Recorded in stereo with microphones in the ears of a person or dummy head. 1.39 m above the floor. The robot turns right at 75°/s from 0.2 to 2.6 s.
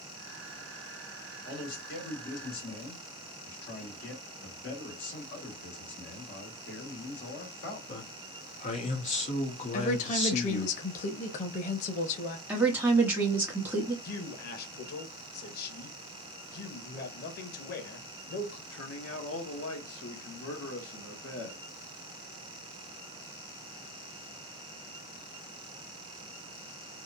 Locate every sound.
1.4 s a man speaking: 30° left, 1.5 m; by 7.8 s 120° left, 1.5 m
7.9 s a man speaking: 40° left (ahead or behind), 0.8 m
9.7 s a woman speaking: 40° left (ahead or behind), 0.6 m
12.5 s a woman speaking: 10° right (ahead or behind), 0.8 m
14.1 s a man speaking: 55° left (ahead or behind), 0.8 m
18.7 s a man speaking: 65° left (ahead or behind), 0.9 m